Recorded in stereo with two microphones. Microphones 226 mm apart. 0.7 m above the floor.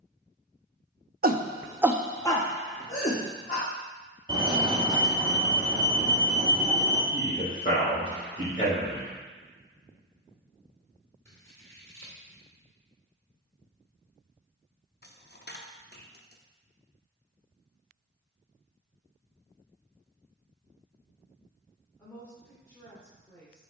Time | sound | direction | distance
1.2 | a shout | 40° right (ahead or behind) | 0.7 m
4.3 | a fire alarm | 20° right (ahead or behind) | 2 m
7.1 | a man speaking | 45° left (ahead or behind) | 2.5 m
11.2 | scissors | 10° left (ahead or behind) | 2.5 m
15.0 | a dropped coin | 45° left (ahead or behind) | 0.6 m
22.0 | a woman speaking | 15° left (ahead or behind) | 1.8 m